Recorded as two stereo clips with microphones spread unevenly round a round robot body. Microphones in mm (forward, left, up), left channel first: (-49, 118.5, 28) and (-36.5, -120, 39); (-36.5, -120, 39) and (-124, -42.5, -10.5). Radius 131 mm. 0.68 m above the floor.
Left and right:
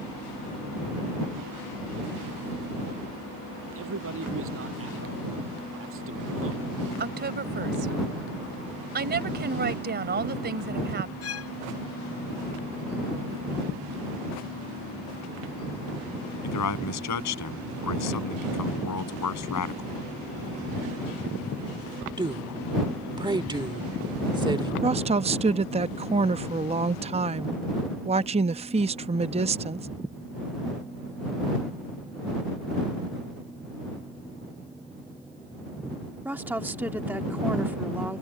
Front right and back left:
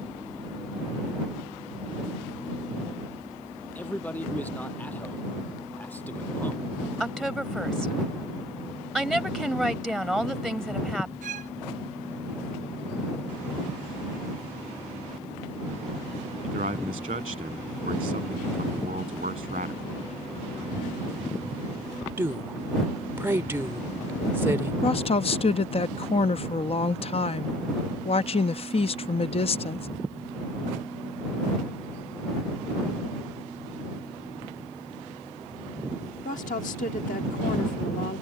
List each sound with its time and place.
3.8 s a man speaking: 115° right
7.0 s a woman speaking: 135° right
11.2 s a violin: 115° left
16.4 s a man speaking: 85° left
22.2 s a woman speaking: 160° right
24.8 s a woman speaking: 55° right
36.2 s a woman speaking: 5° right